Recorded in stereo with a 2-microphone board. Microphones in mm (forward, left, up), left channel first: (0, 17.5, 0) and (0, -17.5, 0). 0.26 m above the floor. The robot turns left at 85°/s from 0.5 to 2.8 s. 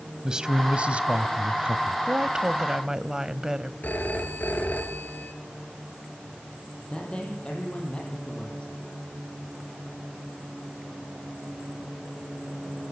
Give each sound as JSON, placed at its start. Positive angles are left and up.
{"t": 0.2, "sound": "a man speaking", "azimuth_deg": -30, "distance_m": 1.6}
{"t": 2.1, "sound": "a woman speaking", "azimuth_deg": -90, "distance_m": 1.0}
{"t": 3.8, "sound": "a phone ringing", "side_deg": 55, "distance_m": 3.0}
{"t": 6.9, "sound": "a man speaking", "side_deg": 30, "distance_m": 8.5}